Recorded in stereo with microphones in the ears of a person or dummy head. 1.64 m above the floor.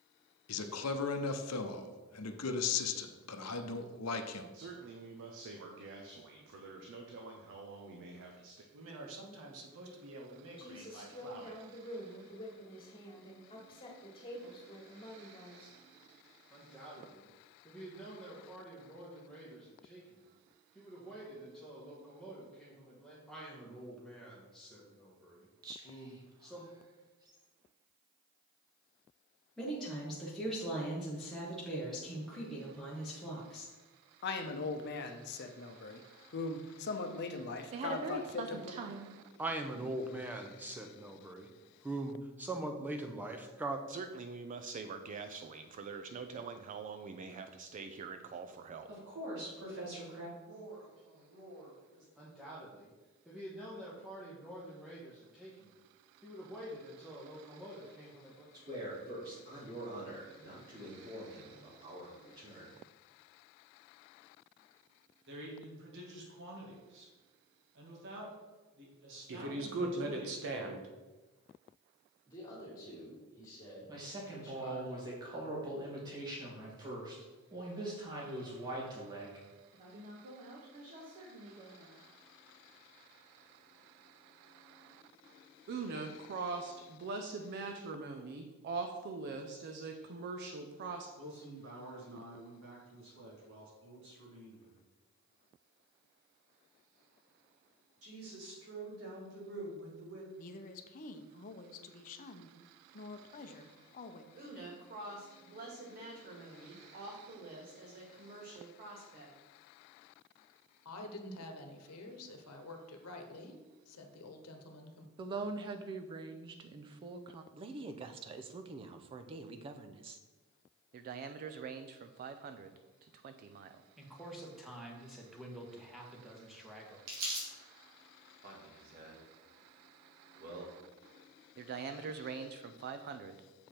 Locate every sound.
0.5 s a man speaking: 75° left (ahead or behind), 0.7 m
4.5 s a man speaking: 75° right (ahead or behind), 0.9 m
8.7 s a man speaking: 80° right, 1.4 m
10.6 s a woman speaking: 25° left (ahead or behind), 1.6 m
16.5 s a man speaking: centre (ahead or behind), 2.5 m
23.3 s a man speaking: 5° left (ahead or behind), 2 m
25.6 s whispering: 20° right (ahead or behind), 1.7 m
29.6 s a woman speaking: centre (ahead or behind), 1.4 m
34.2 s a man speaking: 55° left (ahead or behind), 0.7 m
37.7 s a woman speaking: 40° right (ahead or behind), 0.6 m
39.4 s a man speaking: 15° right (ahead or behind), 0.8 m
43.9 s a man speaking: 40° right (ahead or behind), 0.6 m
48.9 s a woman speaking: 70° right (ahead or behind), 3.5 m
50.4 s a woman speaking: 80° right, 2 m
52.2 s a man speaking: 5° right (ahead or behind), 1.4 m
58.5 s a man speaking: 55° right (ahead or behind), 3.5 m
65.3 s a man speaking: 65° right (ahead or behind), 2 m
69.3 s a man speaking: 70° right (ahead or behind), 1.2 m
72.2 s a man speaking: 20° left (ahead or behind), 3 m
73.9 s a man speaking: 25° right (ahead or behind), 2.5 m
79.7 s a woman speaking: 40° right (ahead or behind), 1.1 m
85.7 s a woman speaking: 50° right (ahead or behind), 0.6 m
91.2 s a man speaking: 70° right (ahead or behind), 3 m
98.0 s a woman speaking: 80° right, 3 m
100.4 s a woman speaking: 45° left (ahead or behind), 0.8 m
104.4 s a woman speaking: 50° right (ahead or behind), 1.9 m
110.8 s a woman speaking: 85° left, 1.1 m
115.2 s a woman speaking: 30° right (ahead or behind), 0.6 m
117.5 s a woman speaking: 30° right (ahead or behind), 0.7 m
120.9 s a man speaking: 40° right (ahead or behind), 0.5 m
124.0 s a man speaking: 5° right (ahead or behind), 1.6 m
127.1 s crumpling: 75° right (ahead or behind), 3 m
128.4 s a man speaking: 50° right (ahead or behind), 2 m
131.6 s a man speaking: 55° right (ahead or behind), 0.6 m